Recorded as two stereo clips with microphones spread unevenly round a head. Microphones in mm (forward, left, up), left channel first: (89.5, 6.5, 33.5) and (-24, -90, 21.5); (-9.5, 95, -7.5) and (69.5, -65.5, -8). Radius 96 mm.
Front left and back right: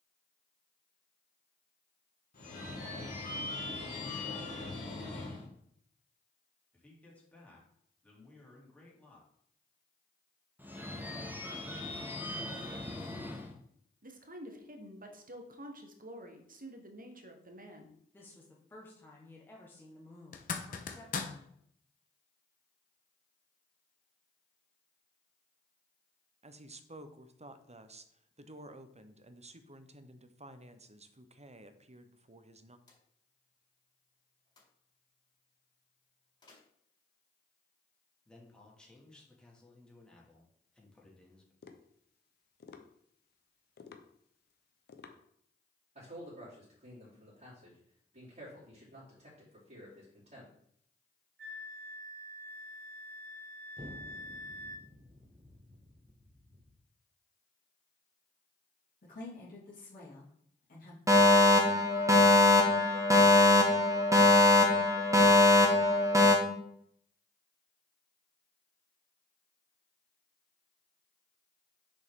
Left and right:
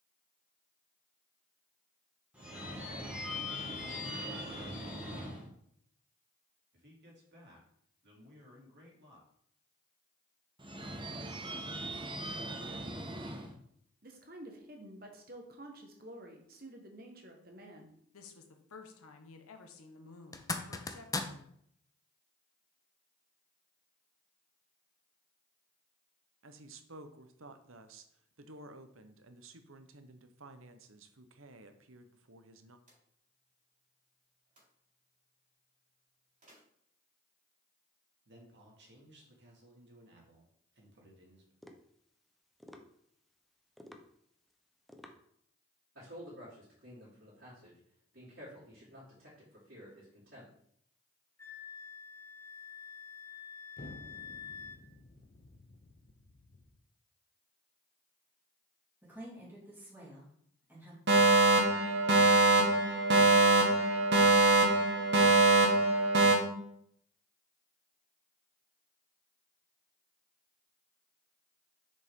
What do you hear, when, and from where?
2.3 s a phone ringing: 20° left, 3 m
6.7 s a man speaking: 40° right, 2.5 m
10.6 s a phone ringing: 65° right, 0.8 m
14.0 s a woman speaking: 110° right, 1.2 m
18.1 s a woman speaking: 120° left, 1.1 m
20.3 s a zipper: 50° left, 0.7 m
26.4 s a woman speaking: 90° right, 0.7 m
32.9 s a drawer: 20° right, 4 m
38.2 s a man speaking: 45° right, 2.0 m
41.6 s tapping: 25° left, 0.8 m
46.0 s a man speaking: 105° right, 2.5 m
51.4 s a flute: 170° right, 0.7 m
53.8 s an explosion: 165° left, 0.8 m
59.0 s a woman speaking: 15° left, 3 m
61.1 s a fire alarm: 75° right, 1.5 m